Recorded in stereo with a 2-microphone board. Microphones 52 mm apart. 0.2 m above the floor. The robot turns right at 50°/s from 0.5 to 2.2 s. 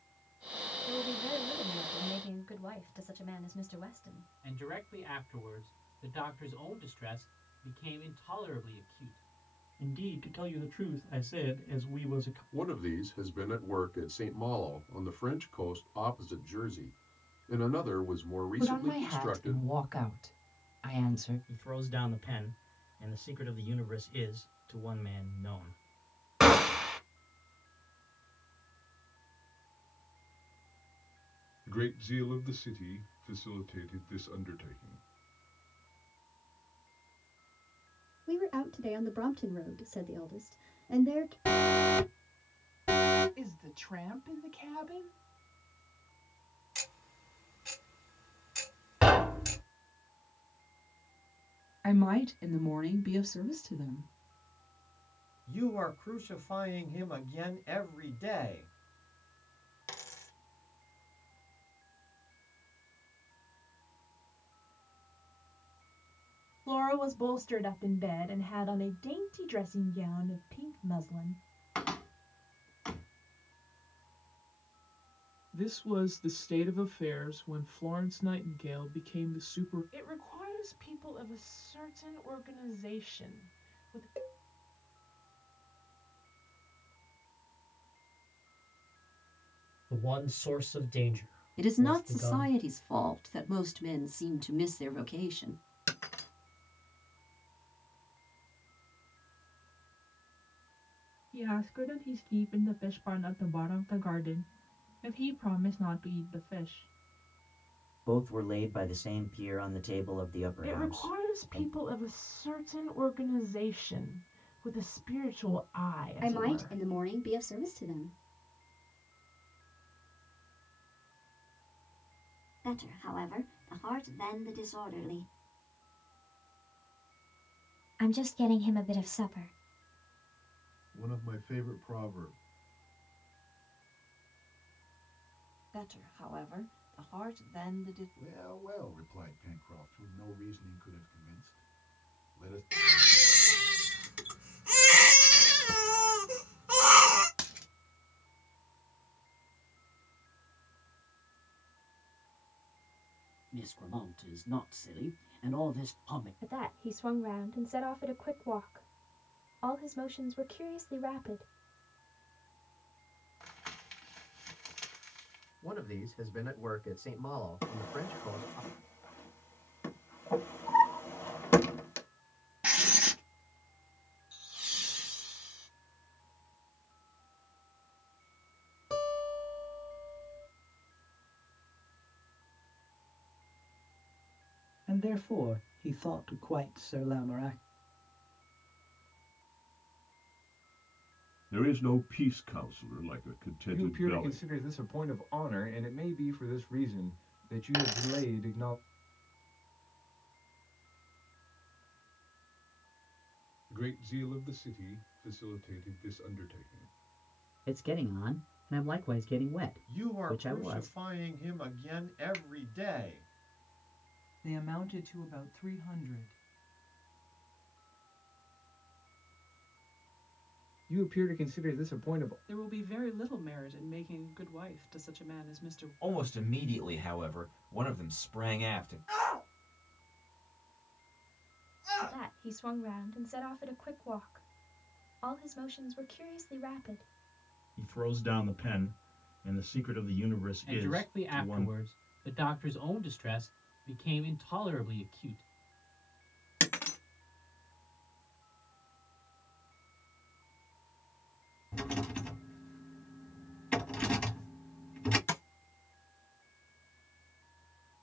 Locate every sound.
0.9 s a woman speaking: 45° left, 1.5 m; by 4.3 s 115° left, 1.5 m
4.4 s a man speaking: 30° left (ahead or behind), 1.8 m
9.8 s a man speaking: 35° left (ahead or behind), 1.7 m
12.5 s a man speaking: 10° left (ahead or behind), 1.8 m
18.6 s a woman speaking: 5° left (ahead or behind), 1.2 m
21.5 s a man speaking: 25° left (ahead or behind), 2 m
26.4 s a gunshot: 5° right (ahead or behind), 0.6 m
31.7 s a man speaking: 25° left (ahead or behind), 1.8 m
38.3 s a woman speaking: 15° right (ahead or behind), 1.1 m
41.5 s an alarm: 30° left (ahead or behind), 1.8 m
43.4 s a woman speaking: 15° right (ahead or behind), 1.1 m
46.8 s ticking: 5° left (ahead or behind), 1.8 m
49.0 s knocking: 15° right (ahead or behind), 0.8 m
51.8 s a woman speaking: 10° left (ahead or behind), 1.2 m
55.5 s a man speaking: 35° left (ahead or behind), 1.5 m
59.9 s a dropped coin: 65° left (ahead or behind), 1.0 m
66.7 s a woman speaking: 40° left (ahead or behind), 1.1 m
71.8 s a cupboard door: 20° left (ahead or behind), 0.8 m
75.5 s a woman speaking: 10° left (ahead or behind), 1.4 m
79.9 s a woman speaking: 10° left (ahead or behind), 1.0 m
84.2 s a cowbell: 35° right (ahead or behind), 0.6 m
89.9 s a man speaking: 35° left (ahead or behind), 1.4 m
91.6 s a woman speaking: 15° left (ahead or behind), 1.1 m
95.9 s breaking glass: 55° left (ahead or behind), 1.1 m
101.3 s a woman speaking: 15° left (ahead or behind), 1.5 m
108.1 s a man speaking: 35° left (ahead or behind), 1.6 m
110.6 s a woman speaking: 25° left (ahead or behind), 2 m
116.2 s a woman speaking: 10° left (ahead or behind), 1.7 m
122.6 s a woman speaking: 35° left (ahead or behind), 1.8 m
128.0 s a woman speaking: 10° left (ahead or behind), 1.1 m
130.9 s a man speaking: 5° left (ahead or behind), 1.3 m
135.7 s a woman speaking: 20° right (ahead or behind), 1.3 m
138.2 s a man speaking: 35° left (ahead or behind), 1.9 m
142.7 s a baby crying: 25° right (ahead or behind), 1.5 m
147.4 s a dropped coin: 20° right (ahead or behind), 1.1 m
153.5 s a man speaking: 25° left (ahead or behind), 1.4 m
156.4 s a woman speaking: 20° right (ahead or behind), 1.3 m
163.4 s crumpling: 10° left (ahead or behind), 1.3 m
165.6 s a man speaking: 25° left (ahead or behind), 2 m
167.6 s a drawer: 50° left (ahead or behind), 0.6 m
172.6 s writing: 25° right (ahead or behind), 0.7 m
174.3 s laughter: 20° right (ahead or behind), 1.2 m
178.9 s a guitar: 5° left (ahead or behind), 1.8 m
184.9 s a man speaking: 15° right (ahead or behind), 1.0 m
191.5 s a man speaking: 45° left (ahead or behind), 1.4 m
193.7 s a man speaking: 5° right (ahead or behind), 1.3 m
197.7 s a dropped coin: 70° right (ahead or behind), 0.7 m
203.7 s a man speaking: 15° left (ahead or behind), 1.9 m
207.7 s a man speaking: 20° right (ahead or behind), 1.0 m
209.9 s a man speaking: 15° right (ahead or behind), 1.4 m
212.3 s a finger snap: 25° right (ahead or behind), 1.2 m
214.4 s a woman speaking: 35° left (ahead or behind), 1.7 m
220.9 s a man speaking: 10° left (ahead or behind), 1.3 m
222.5 s a woman speaking: 5° right (ahead or behind), 1.0 m
226.0 s a man speaking: 30° left (ahead or behind), 1.7 m
229.1 s a shout: 5° left (ahead or behind), 1.9 m
232.0 s a woman speaking: 10° left (ahead or behind), 1.0 m
237.8 s a man speaking: 35° left (ahead or behind), 1.9 m
240.7 s a man speaking: 20° left (ahead or behind), 1.2 m
246.6 s breaking glass: 45° left (ahead or behind), 0.8 m
251.7 s a rattle: 20° left (ahead or behind), 1.1 m
255.3 s tapping: 50° left (ahead or behind), 0.5 m